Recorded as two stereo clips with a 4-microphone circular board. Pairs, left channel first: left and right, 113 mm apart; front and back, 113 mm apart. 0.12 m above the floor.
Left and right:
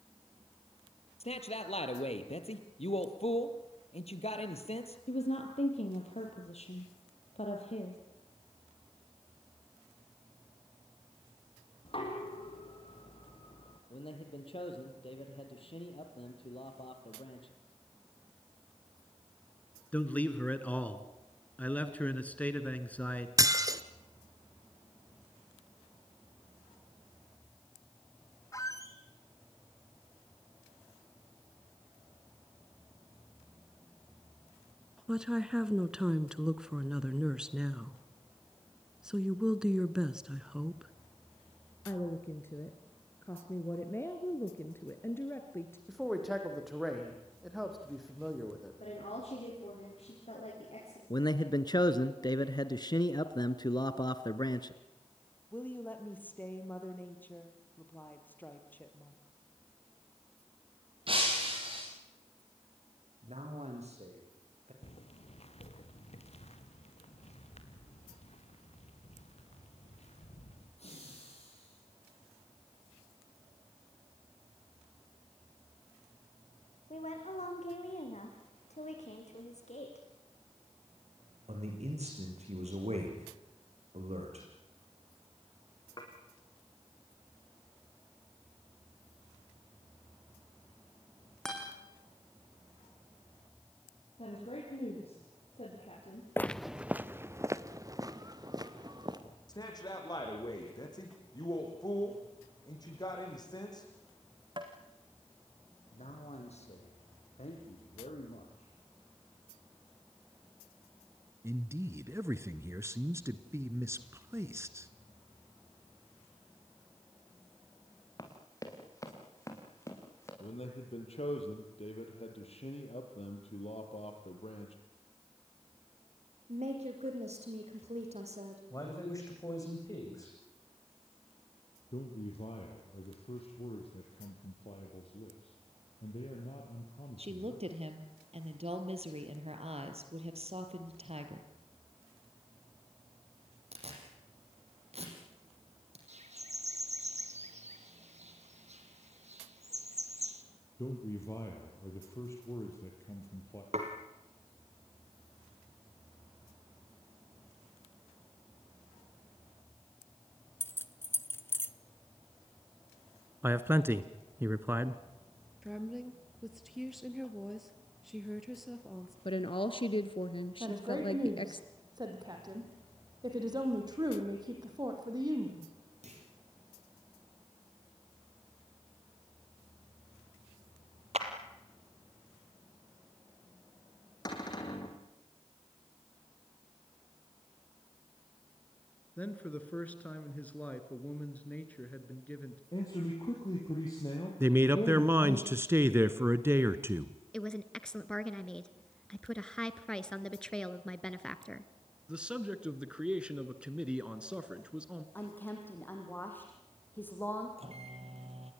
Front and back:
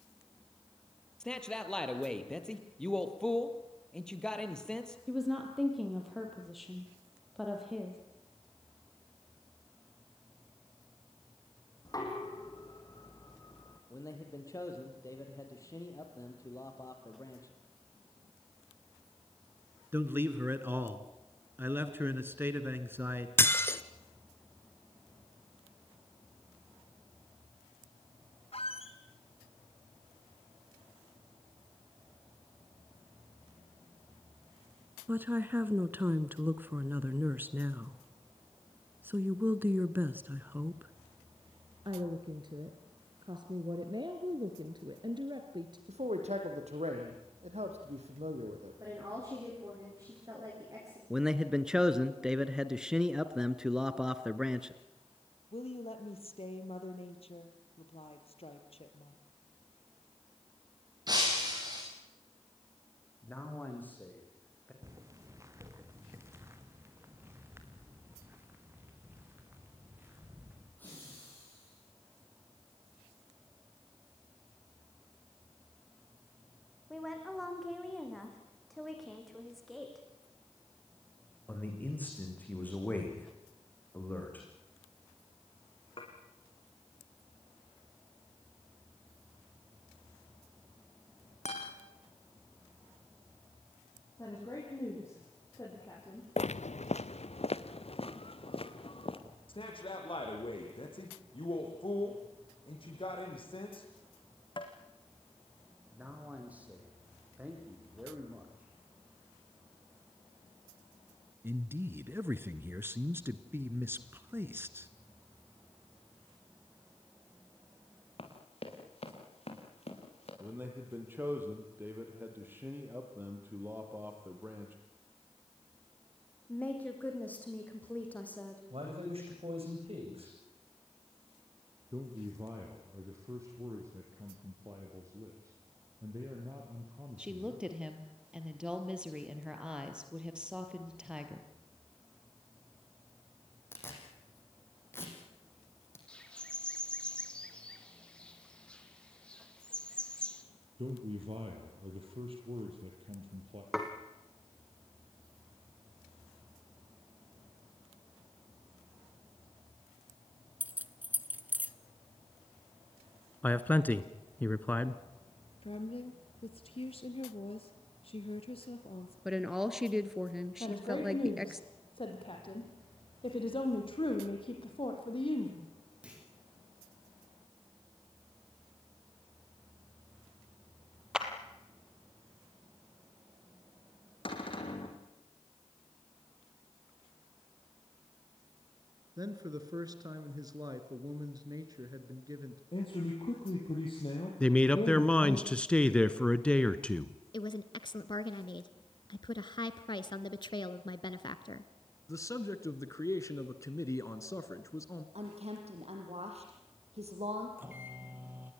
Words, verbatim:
Snatch that light away, Betsy, you old fool. Ain't you got any sense? He was not thinking of her position, but of his. When they had been chosen, David had to shinny up them to lop off their branches. Don't leave her at all. I left her in a state of anxiety. But I have no time to look for another nurse now. So you will do your best, I hope. I will look into it. Cost me what it may, I will look into it, and directly to... Before we tackle the terrain, it helps to be familiar with it. But in all she did for him, she felt like the exit. When they had been chosen, David had to shinny up them to lop off their branches. Will you let me stay, Mother Nature? Replied Striped Chipmunk. Now I'm safe. We went along gaily enough till we came to his gate. On the instant he was awake, alert. That is great news, said the captain. Snatch that light away, Betsy, you old fool. Ain't you got any sense? Now I'm safe. Thank you very much. Indeed, everything here seems to be misplaced. When they had been chosen, David had to shinny up them to lop off their branches. Make your goodness to me complete, I said. Why do they wish to poison pigs? Don't be vile are the first words that come from Pliable's lips. And they are not uncommon. She looked at him, and the dull misery in her eyes would have softened a tiger. Don't be vile are the first words that come from Pliable. I have plenty, he replied. Trembling, with tears in her voice, she heard herself ask. But in all she did for him, she felt like the ex... said the captain. If it is only true, we may keep the fort for the Union. Then for the first time in his life, a woman's nature had been given. Answer me quickly, pretty snail. They made up their minds to stay there for a day or two. It was an excellent bargain I made. I put a high price on the betrayal of my benefactor. The subject of the creation of a committee on suffrage was on... Unkempt and unwashed, his long...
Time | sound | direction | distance
1.2 | a man speaking | 85° left | 3 m
5.1 | a woman speaking | 90° left | 3.5 m
11.8 | knocking | 55° left | 5 m
13.9 | a man speaking | 60° left | 4 m
19.9 | a man speaking | 145° left | 1.8 m
23.4 | dishes clattering | 55° right | 1.2 m
28.5 | a squeak | 30° left | 1.6 m
35.1 | a woman speaking | 160° right | 1.1 m
41.9 | a woman speaking | 150° left | 2 m
45.9 | a man speaking | straight behind | 4.5 m
48.8 | a woman speaking | 120° left | 8.5 m
51.1 | a man speaking | 100° left | 1.4 m
55.5 | a woman speaking | 15° left | 3.5 m
61.1 | breaking glass | 130° right | 7.5 m
63.2 | a man speaking | 75° right | 6 m
64.8 | footsteps | 120° left | 2 m
70.8 | laughter | 75° left | 4.5 m
76.9 | a woman speaking | 90° left | 6.5 m
81.5 | a man speaking | 75° right | 7.5 m
86.0 | dishes clattering | 35° left | 5 m
91.5 | a guitar | 5° left | 6 m
94.2 | a woman speaking | 65° left | 7 m
96.4 | footsteps | 20° left | 0.5 m
99.5 | a man speaking | 35° left | 7 m
104.6 | tapping | 45° right | 3.5 m
105.9 | a man speaking | 105° left | 6.5 m
111.4 | a man speaking | 130° right | 1.3 m
118.2 | running footsteps | 30° left | 5 m
120.4 | a man speaking | 110° left | 4.5 m
126.5 | a woman speaking | 75° right | 5.5 m
128.7 | a man speaking | 150° left | 9.5 m
131.9 | a man speaking | 120° left | 4 m
137.2 | a woman speaking | 100° right | 3.5 m
143.7 | tearing paper | 70° right | 5.5 m
146.1 | a bird | 80° right | 1.7 m
150.8 | a man speaking | 155° left | 3.5 m
153.7 | dishes clattering | 95° right | 3 m
160.6 | keys jangling | 125° left | 0.8 m
163.4 | a man speaking | 55° right | 1.2 m
165.6 | a woman speaking | straight ahead | 2 m
169.2 | a woman speaking | 95° left | 1.8 m
170.6 | a woman speaking | 40° right | 5.5 m
176.0 | a clunk | 100° right | 8 m
181.1 | a clap | 100° right | 2.5 m
184.2 | a cupboard door | 35° left | 4 m
189.2 | a man speaking | 160° left | 2 m
192.7 | a man speaking | 35° left | 4.5 m
194.4 | a man speaking | 65° right | 1.2 m
197.3 | a woman speaking | 10° left | 1.5 m
202.1 | a man speaking | 20° right | 1.8 m
205.2 | a woman speaking | 165° left | 4.5 m
207.6 | a microwave | 110° right | 2.5 m